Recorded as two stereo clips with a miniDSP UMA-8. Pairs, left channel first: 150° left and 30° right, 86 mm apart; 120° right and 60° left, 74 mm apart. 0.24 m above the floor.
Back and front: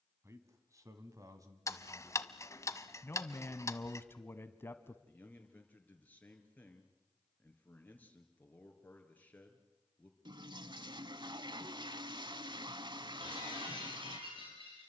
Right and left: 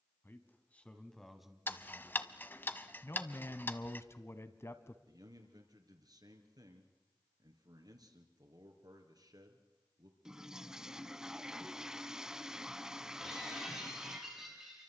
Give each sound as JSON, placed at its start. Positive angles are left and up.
{"t": 0.2, "sound": "a man speaking", "azimuth_deg": -75, "distance_m": 2.5}
{"t": 1.7, "sound": "ticking", "azimuth_deg": -175, "distance_m": 0.8}
{"t": 3.0, "sound": "a man speaking", "azimuth_deg": -155, "distance_m": 1.6}
{"t": 5.1, "sound": "a man speaking", "azimuth_deg": 80, "distance_m": 3.5}
{"t": 10.2, "sound": "a toilet flushing", "azimuth_deg": -20, "distance_m": 0.6}
{"t": 13.2, "sound": "breaking glass", "azimuth_deg": -25, "distance_m": 9.5}